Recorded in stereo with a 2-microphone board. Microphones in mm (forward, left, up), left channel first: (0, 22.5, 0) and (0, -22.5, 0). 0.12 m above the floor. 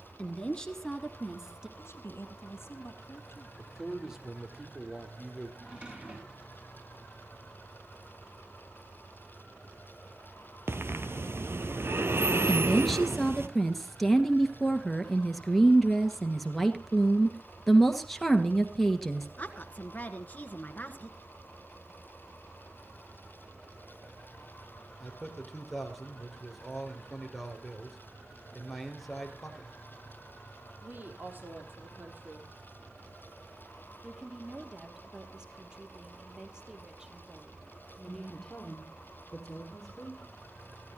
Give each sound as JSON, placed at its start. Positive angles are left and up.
{"t": 0.2, "sound": "a woman speaking", "side_deg": 25, "distance_m": 2.0}
{"t": 1.8, "sound": "a woman speaking", "side_deg": 60, "distance_m": 2.5}
{"t": 3.6, "sound": "a man speaking", "side_deg": -10, "distance_m": 2.5}
{"t": 5.6, "sound": "a drawer", "side_deg": -25, "distance_m": 6.5}
{"t": 10.7, "sound": "breathing", "side_deg": -60, "distance_m": 1.1}
{"t": 12.5, "sound": "a woman speaking", "side_deg": 5, "distance_m": 2.0}
{"t": 19.4, "sound": "a woman speaking", "side_deg": 35, "distance_m": 1.6}
{"t": 25.0, "sound": "a man speaking", "side_deg": 0, "distance_m": 3.5}
{"t": 30.8, "sound": "a woman speaking", "side_deg": -45, "distance_m": 4.0}
{"t": 34.0, "sound": "a woman speaking", "side_deg": -15, "distance_m": 3.0}
{"t": 38.0, "sound": "a woman speaking", "side_deg": 5, "distance_m": 3.5}